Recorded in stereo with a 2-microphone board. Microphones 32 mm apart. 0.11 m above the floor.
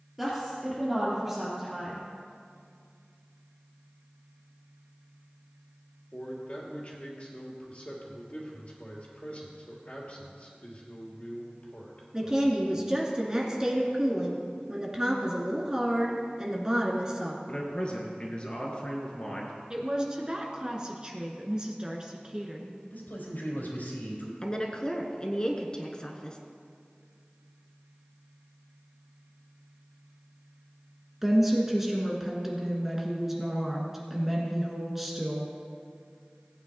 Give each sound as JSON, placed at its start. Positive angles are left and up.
{"t": 0.2, "sound": "a woman speaking", "side_deg": -10, "distance_m": 2.5}
{"t": 6.1, "sound": "a man speaking", "side_deg": 40, "distance_m": 2.5}
{"t": 12.1, "sound": "a woman speaking", "side_deg": -20, "distance_m": 1.7}
{"t": 17.5, "sound": "a man speaking", "side_deg": 35, "distance_m": 1.5}
{"t": 19.7, "sound": "a woman speaking", "side_deg": -25, "distance_m": 1.4}
{"t": 22.9, "sound": "a man speaking", "side_deg": 65, "distance_m": 4.0}
{"t": 24.4, "sound": "a woman speaking", "side_deg": 25, "distance_m": 1.1}
{"t": 31.2, "sound": "a woman speaking", "side_deg": -10, "distance_m": 1.4}